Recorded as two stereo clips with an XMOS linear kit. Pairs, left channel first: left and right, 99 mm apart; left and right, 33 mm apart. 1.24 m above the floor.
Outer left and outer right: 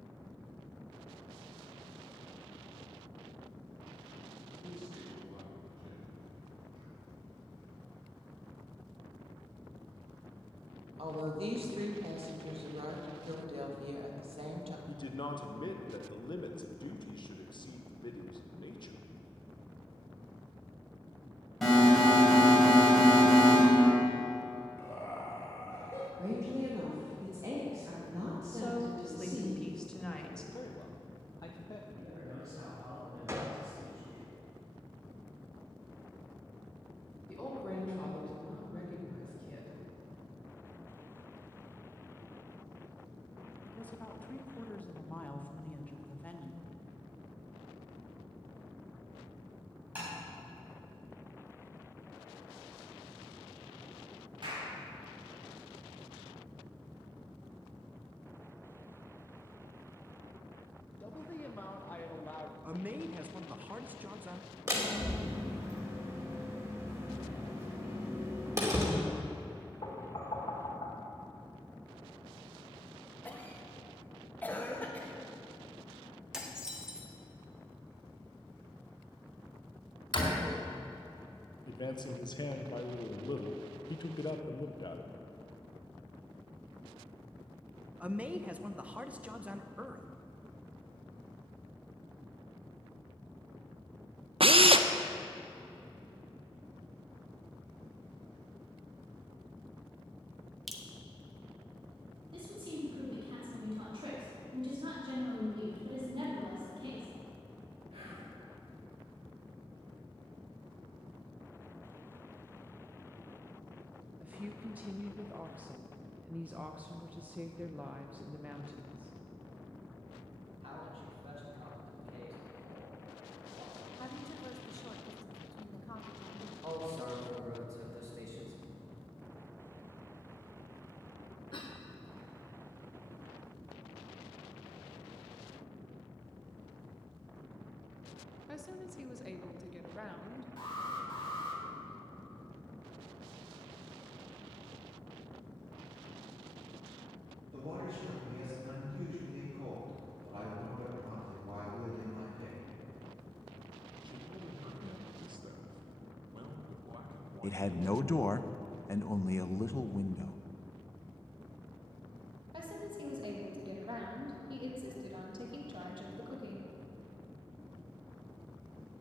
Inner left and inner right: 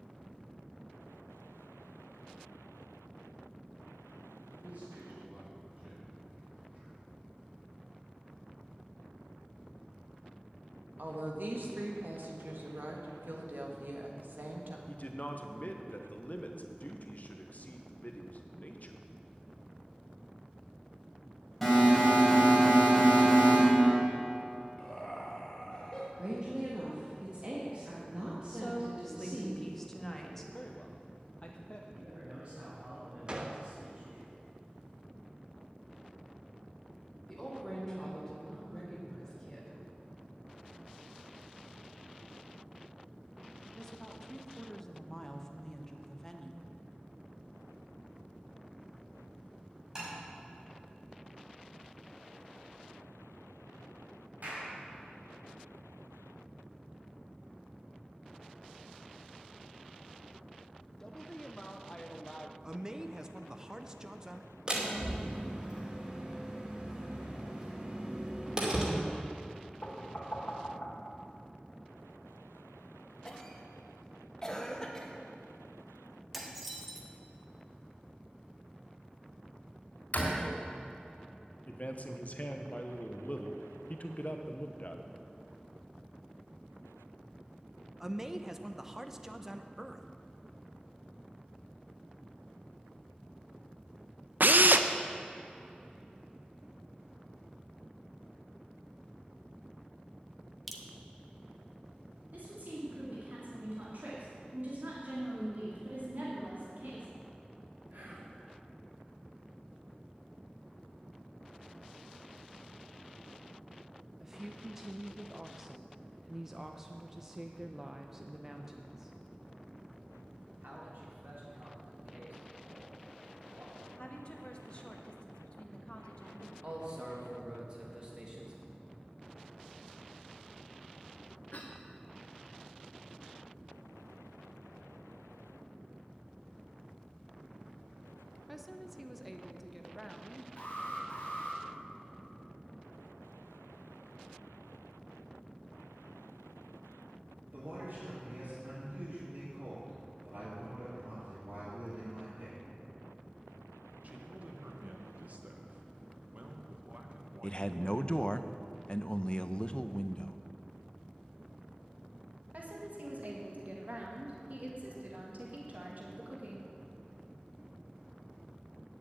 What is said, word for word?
Although these three passengers arrived in Philadelphia at the same time, he did not admit that the limits of duty should exceed the limits of nature. Strangely enough, his eggs are not so to sleep in peace tonight. Very well. I confess. The old grandfather did not recognize Kid. It was about three quarters of a mile from the edge of the venue. Double the amount I had allowed. A maid has one of the hardest jobs on it. Advancing his hand by little and little, he took it up and looked at it. A maid has one of the hardest jobs on earth. This would seem to prove that cats can be taught tricks, which is not generally believed, but is nevertheless the case. A few continued with oxen, and these oxen were to save their lives in the mountains. How do you traverse the short distance between the continents? All Starville roads have their stations. As soon as he was able to get around, the water struck me as unusually cold, but I wondered promptly why within my day. It had no door and only a little window. As soon as he was able to get around, he insisted on taking charge of the cooking.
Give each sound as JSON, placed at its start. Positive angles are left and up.
{"t": 4.5, "sound": "a man speaking", "side_deg": -50, "distance_m": 5.0}
{"t": 11.0, "sound": "a woman speaking", "side_deg": -75, "distance_m": 1.7}
{"t": 14.9, "sound": "a man speaking", "side_deg": 50, "distance_m": 1.1}
{"t": 21.6, "sound": "an alarm", "side_deg": 0, "distance_m": 4.5}
{"t": 24.8, "sound": "laughter", "side_deg": 25, "distance_m": 1.5}
{"t": 26.2, "sound": "a woman speaking", "side_deg": -30, "distance_m": 1.7}
{"t": 28.5, "sound": "a woman speaking", "side_deg": 5, "distance_m": 1.6}
{"t": 30.5, "sound": "a man speaking", "side_deg": 40, "distance_m": 0.7}
{"t": 31.9, "sound": "a man speaking", "side_deg": -40, "distance_m": 3.0}
{"t": 33.3, "sound": "a gunshot", "side_deg": -30, "distance_m": 1.1}
{"t": 37.3, "sound": "a woman speaking", "side_deg": 15, "distance_m": 3.5}
{"t": 43.6, "sound": "a woman speaking", "side_deg": 15, "distance_m": 1.0}
{"t": 50.0, "sound": "tapping", "side_deg": -15, "distance_m": 4.5}
{"t": 54.4, "sound": "a clap", "side_deg": -50, "distance_m": 5.0}
{"t": 61.0, "sound": "a woman speaking", "side_deg": 15, "distance_m": 0.5}
{"t": 62.6, "sound": "a man speaking", "side_deg": -15, "distance_m": 0.6}
{"t": 64.7, "sound": "a door slam", "side_deg": -30, "distance_m": 2.5}
{"t": 69.8, "sound": "knocking", "side_deg": 50, "distance_m": 3.0}
{"t": 73.2, "sound": "a cough", "side_deg": 15, "distance_m": 1.6}
{"t": 76.3, "sound": "dishes clattering", "side_deg": -5, "distance_m": 1.4}
{"t": 80.1, "sound": "a door slam", "side_deg": 50, "distance_m": 3.0}
{"t": 81.7, "sound": "a man speaking", "side_deg": 45, "distance_m": 1.0}
{"t": 88.0, "sound": "a man speaking", "side_deg": -15, "distance_m": 0.8}
{"t": 94.4, "sound": "a drill", "side_deg": -65, "distance_m": 0.6}
{"t": 100.7, "sound": "dripping", "side_deg": 0, "distance_m": 1.1}
{"t": 102.3, "sound": "a woman speaking", "side_deg": -60, "distance_m": 2.5}
{"t": 107.9, "sound": "whispering", "side_deg": -75, "distance_m": 4.0}
{"t": 114.2, "sound": "a woman speaking", "side_deg": -15, "distance_m": 0.5}
{"t": 120.6, "sound": "a man speaking", "side_deg": -85, "distance_m": 3.0}
{"t": 124.0, "sound": "a woman speaking", "side_deg": 35, "distance_m": 1.2}
{"t": 126.6, "sound": "a man speaking", "side_deg": -30, "distance_m": 2.5}
{"t": 131.5, "sound": "a cough", "side_deg": 55, "distance_m": 1.1}
{"t": 138.5, "sound": "a woman speaking", "side_deg": 0, "distance_m": 0.7}
{"t": 140.6, "sound": "an alarm", "side_deg": 50, "distance_m": 2.0}
{"t": 147.5, "sound": "a man speaking", "side_deg": -75, "distance_m": 3.5}
{"t": 154.0, "sound": "a man speaking", "side_deg": -55, "distance_m": 1.3}
{"t": 157.4, "sound": "a man speaking", "side_deg": 30, "distance_m": 0.5}
{"t": 162.5, "sound": "a woman speaking", "side_deg": -55, "distance_m": 1.8}